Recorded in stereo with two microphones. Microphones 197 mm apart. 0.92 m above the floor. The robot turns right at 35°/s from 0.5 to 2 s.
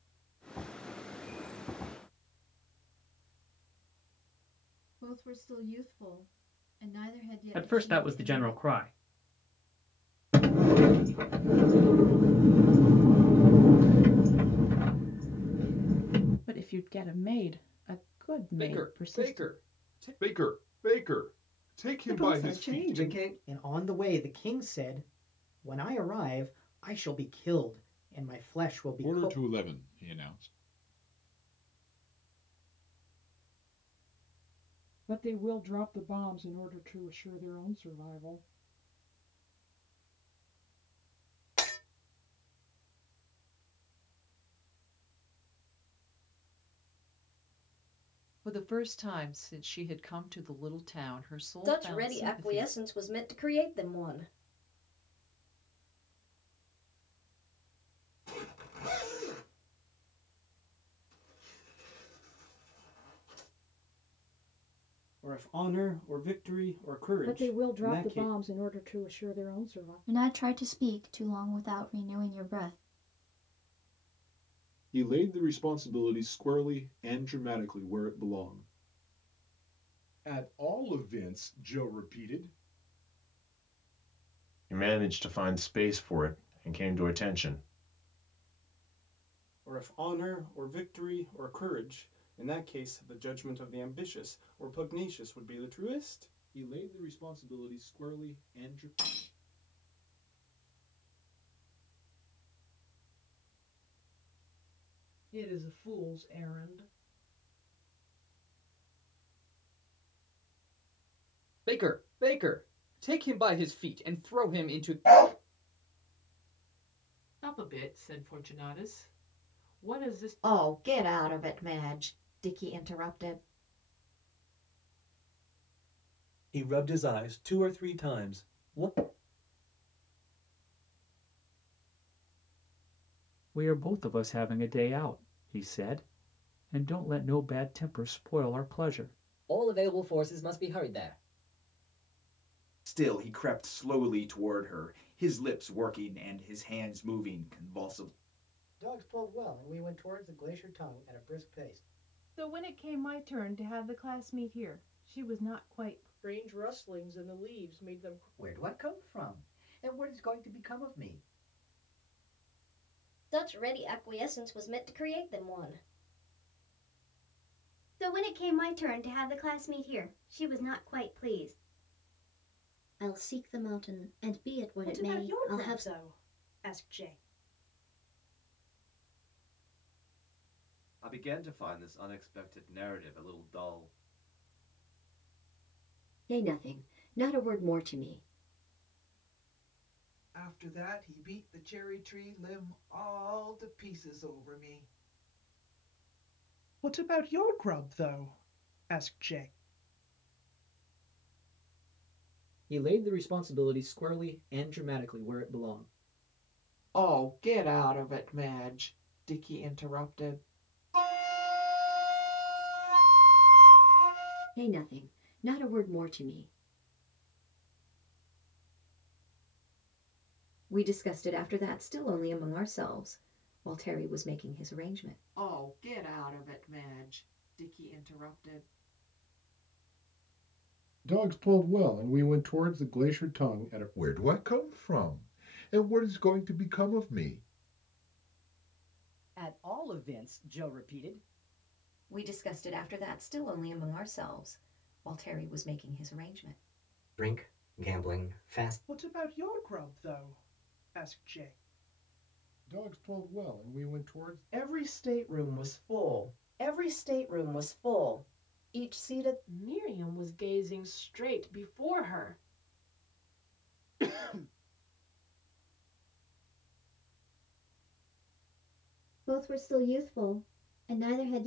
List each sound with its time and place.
5.0 s a woman speaking: 80° left, 1.3 m
7.5 s a man speaking: 5° right (ahead or behind), 0.7 m
10.3 s a sliding door: 10° right (ahead or behind), 0.6 m
16.5 s a woman speaking: 50° left (ahead or behind), 0.7 m
18.6 s a man speaking: 25° right (ahead or behind), 0.6 m
20.2 s a man speaking: 15° left (ahead or behind), 0.6 m
22.1 s a woman speaking: 40° left (ahead or behind), 2 m
23.5 s a man speaking: 10° left (ahead or behind), 0.7 m
29.0 s a man speaking: 40° left (ahead or behind), 0.5 m
35.1 s a woman speaking: 55° left (ahead or behind), 1.3 m
41.6 s breaking glass: 40° left (ahead or behind), 1.2 m
48.5 s a woman speaking: centre (ahead or behind), 0.7 m
51.6 s a woman speaking: 45° left (ahead or behind), 1.5 m
58.3 s a zipper: 50° left (ahead or behind), 1.6 m
65.2 s a man speaking: 35° left (ahead or behind), 0.9 m
67.2 s a woman speaking: 65° left (ahead or behind), 1.4 m
70.1 s a woman speaking: 20° right (ahead or behind), 0.7 m
74.9 s a man speaking: 20° left (ahead or behind), 1.4 m
80.2 s a man speaking: 45° left (ahead or behind), 1.2 m
84.7 s a man speaking: centre (ahead or behind), 0.8 m
89.7 s a man speaking: 25° left (ahead or behind), 1.4 m
96.5 s a man speaking: 40° left (ahead or behind), 2 m
99.0 s cutlery clinking: 40° left (ahead or behind), 1.4 m
105.3 s a woman speaking: 35° left (ahead or behind), 1.7 m
111.7 s a man speaking: 25° right (ahead or behind), 0.6 m
115.0 s a dog barking: 50° left (ahead or behind), 1.4 m
117.4 s a woman speaking: 65° left (ahead or behind), 1.3 m
120.4 s a woman speaking: 35° right (ahead or behind), 1.1 m
126.5 s a man speaking: 60° left (ahead or behind), 1.7 m
129.0 s tapping: 40° left (ahead or behind), 1.9 m
133.6 s a man speaking: 15° left (ahead or behind), 0.6 m
139.5 s a man speaking: 55° left (ahead or behind), 1.7 m
142.9 s a man speaking: centre (ahead or behind), 1.0 m
148.8 s a man speaking: 55° left (ahead or behind), 2.5 m
152.4 s a woman speaking: 10° right (ahead or behind), 1.0 m
156.2 s a woman speaking: 55° left (ahead or behind), 2.0 m
158.4 s a man speaking: 45° left (ahead or behind), 2 m
163.3 s a woman speaking: 40° left (ahead or behind), 1.5 m
168.0 s a woman speaking: 60° left (ahead or behind), 2 m
173.0 s a woman speaking: 65° left (ahead or behind), 1.3 m
174.8 s a woman speaking: 55° left (ahead or behind), 1.7 m
181.0 s a man speaking: 45° left (ahead or behind), 1.4 m
186.3 s a woman speaking: 65° left (ahead or behind), 2.0 m
190.3 s a woman speaking: 50° left (ahead or behind), 2.5 m
196.8 s a woman speaking: 55° left (ahead or behind), 0.5 m
202.7 s a man speaking: 60° right (ahead or behind), 0.6 m
206.9 s a woman speaking: 30° left (ahead or behind), 1.5 m
210.9 s a flute: 40° right (ahead or behind), 1.1 m
214.6 s a woman speaking: 70° left (ahead or behind), 1.3 m
220.7 s a woman speaking: 60° left (ahead or behind), 1.3 m
225.4 s a woman speaking: 75° left (ahead or behind), 2 m
231.1 s a man speaking: 50° right (ahead or behind), 0.8 m
234.0 s a man speaking: 65° left (ahead or behind), 0.8 m
239.4 s a man speaking: 10° right (ahead or behind), 0.8 m
242.1 s a woman speaking: 40° left (ahead or behind), 1.4 m
247.2 s a man speaking: 50° left (ahead or behind), 2 m
248.9 s a woman speaking: 55° left (ahead or behind), 1.4 m
252.7 s a man speaking: 55° right (ahead or behind), 0.8 m
254.5 s a woman speaking: 40° left (ahead or behind), 2.5 m
256.6 s a woman speaking: 45° left (ahead or behind), 2.5 m
259.5 s a woman speaking: 60° left (ahead or behind), 2 m
264.0 s a cough: 20° right (ahead or behind), 0.5 m
269.3 s a woman speaking: 60° left (ahead or behind), 1.3 m